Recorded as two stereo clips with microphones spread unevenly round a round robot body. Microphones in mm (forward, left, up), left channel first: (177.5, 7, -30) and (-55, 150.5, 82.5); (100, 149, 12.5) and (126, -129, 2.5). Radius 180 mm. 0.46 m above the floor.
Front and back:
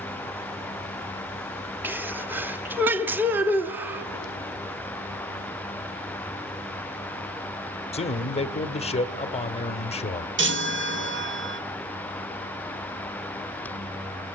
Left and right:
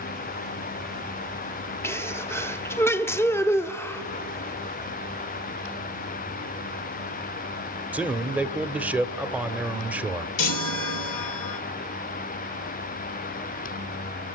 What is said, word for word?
Soon they pulled the ship upon their own shore.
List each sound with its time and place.
1.8 s a sneeze: 20° left, 1.0 m
7.9 s a man speaking: 5° right, 1.1 m
10.4 s a chime: 110° left, 0.8 m